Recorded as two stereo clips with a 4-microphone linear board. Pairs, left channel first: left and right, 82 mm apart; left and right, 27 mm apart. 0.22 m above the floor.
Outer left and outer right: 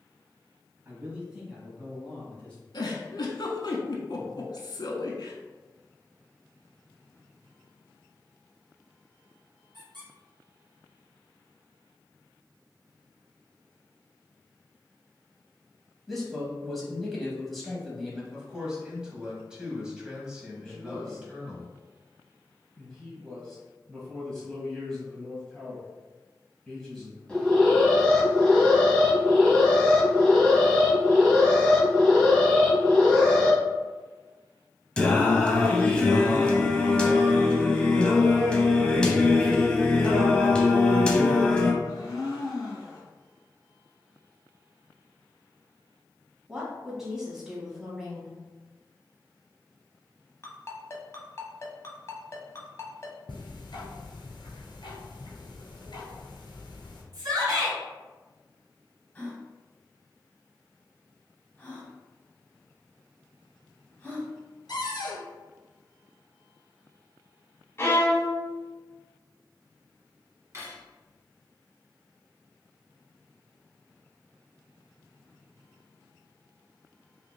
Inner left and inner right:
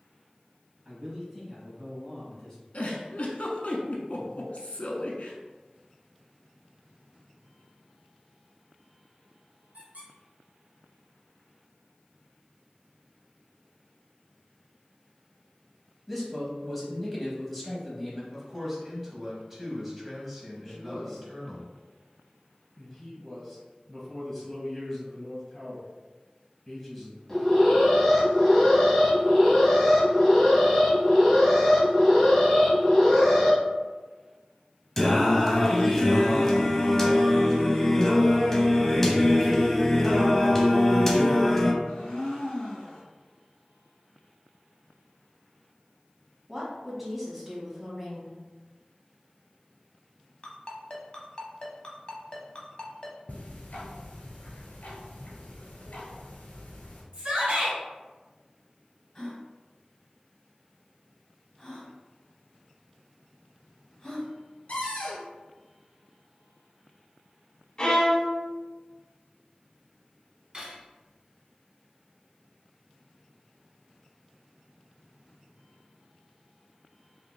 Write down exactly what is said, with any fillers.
I really think I will go along with this. Oh, silly. This vote was indicative of the strength of the amendment. Of course, intellect too is transient and not eternal. And heat was, before the slow years of the North Tower, ageism. What would Jesus do with Lorraine?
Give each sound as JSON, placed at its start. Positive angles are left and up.
{"t": 0.8, "sound": "a man speaking", "side_deg": -30, "distance_m": 1.4}
{"t": 2.7, "sound": "a giggle", "side_deg": 65, "distance_m": 0.6}
{"t": 9.7, "sound": "a squeak", "side_deg": -80, "distance_m": 1.3}
{"t": 16.1, "sound": "a man speaking", "side_deg": 0, "distance_m": 1.0}
{"t": 18.3, "sound": "a man speaking", "side_deg": -10, "distance_m": 1.1}
{"t": 20.6, "sound": "a man speaking", "side_deg": 5, "distance_m": 1.5}
{"t": 27.3, "sound": "an alarm", "side_deg": 10, "distance_m": 1.2}
{"t": 35.0, "sound": "singing", "side_deg": 15, "distance_m": 0.6}
{"t": 41.8, "sound": "a blender", "side_deg": 45, "distance_m": 1.9}
{"t": 46.5, "sound": "a woman speaking", "side_deg": -5, "distance_m": 1.4}
{"t": 50.4, "sound": "a ringtone", "side_deg": 35, "distance_m": 0.8}
{"t": 53.3, "sound": "ticking", "side_deg": 80, "distance_m": 1.1}
{"t": 57.1, "sound": "a shout", "side_deg": -55, "distance_m": 1.7}
{"t": 59.1, "sound": "a gasp", "side_deg": 20, "distance_m": 1.1}
{"t": 64.7, "sound": "a cupboard door", "side_deg": 65, "distance_m": 1.2}
{"t": 67.8, "sound": "a violin", "side_deg": 35, "distance_m": 0.6}
{"t": 70.5, "sound": "cutlery clinking", "side_deg": -40, "distance_m": 1.1}